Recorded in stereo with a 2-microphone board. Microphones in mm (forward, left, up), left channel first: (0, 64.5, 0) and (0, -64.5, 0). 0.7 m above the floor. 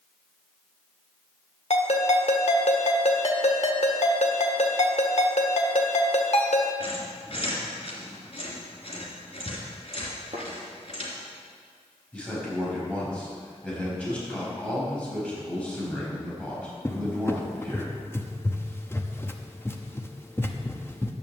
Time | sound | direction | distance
1.7 | a ringtone | 70° left (ahead or behind) | 1.5 m
6.8 | a squeak | 50° left (ahead or behind) | 3 m
10.3 | a thud | 65° right (ahead or behind) | 4 m
12.1 | a man speaking | 10° left (ahead or behind) | 4.5 m
16.9 | a cupboard door | 20° left (ahead or behind) | 0.8 m